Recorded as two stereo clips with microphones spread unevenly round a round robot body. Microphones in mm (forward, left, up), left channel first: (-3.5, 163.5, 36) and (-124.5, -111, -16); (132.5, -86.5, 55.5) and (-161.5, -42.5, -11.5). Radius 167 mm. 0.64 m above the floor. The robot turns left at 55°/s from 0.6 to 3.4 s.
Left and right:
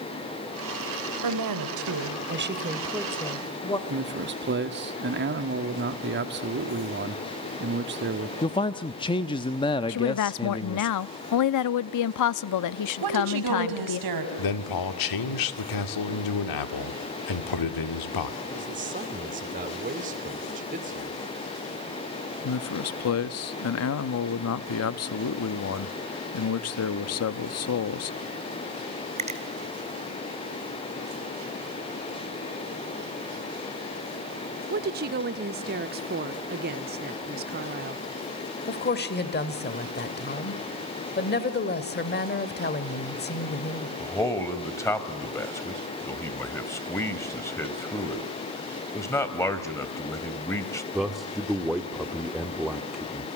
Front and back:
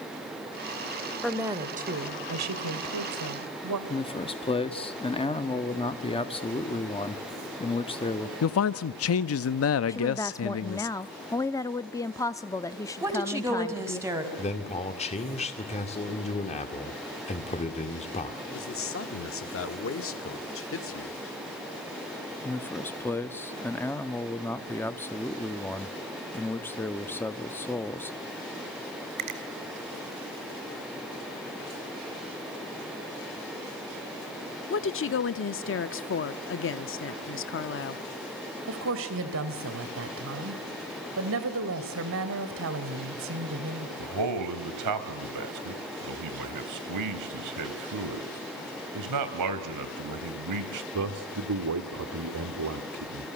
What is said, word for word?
Her manner, too, as she came towards him, what? In the first place, an animal will not be absolutely one, in which there will... You'll find some changes in that, I guess. We've asked Morton now, only that it would be impossible that he should come in time to be... Then Paul changed the pencil into an apple and put it in his pocket. The suddenness of that waistcoat hits you. In the first place, an animal will not be absolutely one, in which there were several souls. What did she go into hysterics for? Again, snapped Miss Carlyle. Of course she had done so at that time, but nevertheless her manner of telling him it seemed to him... The hole in the top of the basket, though he might have squeezed his head through it, was not large enough to let him reach. Thus did the white puppy and black kitten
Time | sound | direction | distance
1.2 | a woman speaking | 100° right | 2.5 m
3.9 | a man speaking | 90° right | 1.5 m
8.4 | a man speaking | 10° right | 0.7 m
9.9 | a woman speaking | 80° left | 0.7 m
13.0 | a woman speaking | 110° right | 5.5 m
14.4 | a man speaking | 70° left | 2 m
18.5 | a man speaking | 55° right | 2 m
22.4 | a man speaking | 85° left | 0.9 m
29.2 | a finger snap | straight behind | 2.5 m
34.7 | a woman speaking | 60° right | 1.0 m
38.7 | a woman speaking | 125° left | 3 m
44.0 | a man speaking | 150° left | 3.5 m
50.9 | a man speaking | 160° left | 1.9 m